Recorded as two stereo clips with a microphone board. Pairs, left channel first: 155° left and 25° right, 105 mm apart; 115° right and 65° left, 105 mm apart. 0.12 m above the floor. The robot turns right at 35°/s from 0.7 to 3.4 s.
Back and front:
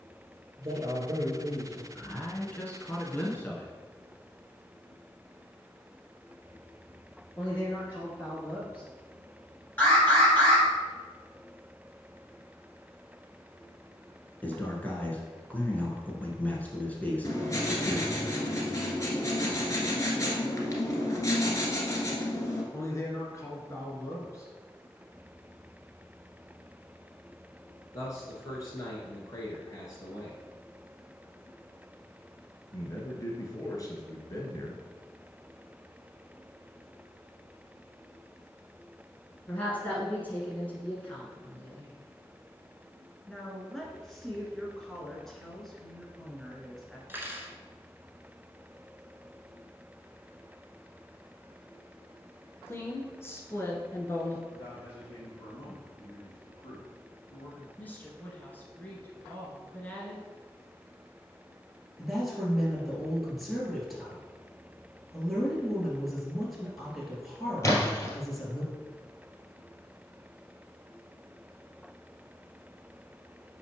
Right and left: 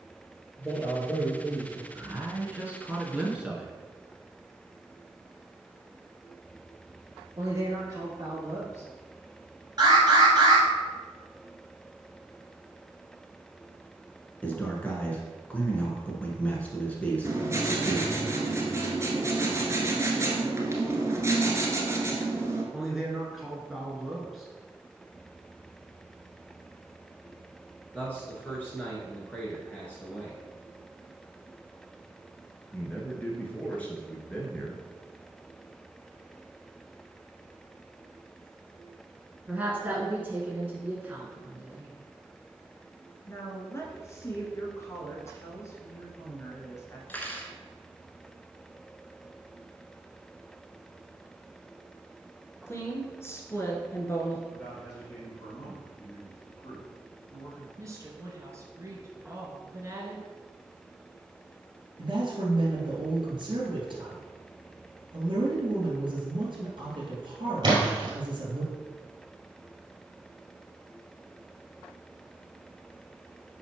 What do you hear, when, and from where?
0.6 s a man speaking: 10° right, 2.5 m; by 1.9 s 30° left, 2.5 m
1.9 s a man speaking: 85° left, 1.1 m; by 3.7 s 135° left, 1.1 m
7.4 s a man speaking: 95° left, 1.7 m
9.8 s an alarm: 90° left, 2.5 m
14.4 s a man speaking: 160° right, 1.4 m
17.2 s writing: 115° left, 1.4 m
22.7 s a man speaking: 155° left, 1.7 m
27.9 s a man speaking: straight behind, 1.4 m
32.7 s a man speaking: straight behind, 1.5 m
39.5 s a woman speaking: 115° left, 1.5 m
43.3 s a woman speaking: 120° right, 1.5 m
47.1 s cutlery clinking: 60° right, 0.9 m
52.7 s a woman speaking: 155° right, 1.3 m
54.5 s a man speaking: 170° right, 2 m
57.8 s a woman speaking: 100° left, 1.6 m
62.0 s a woman speaking: 65° left, 2.5 m
67.6 s a splash: 100° left, 2 m